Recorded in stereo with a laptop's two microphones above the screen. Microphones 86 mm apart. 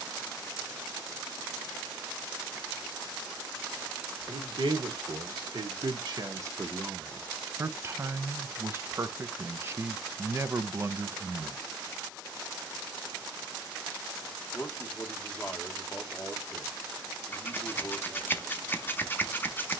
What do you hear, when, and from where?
4.3 s a man speaking: 85° right, 1.4 m; by 7.5 s 10° left (ahead or behind), 0.6 m
7.6 s a man speaking: 30° right (ahead or behind), 0.5 m
14.5 s a man speaking: 10° left (ahead or behind), 0.7 m
17.3 s scissors: 25° left (ahead or behind), 0.6 m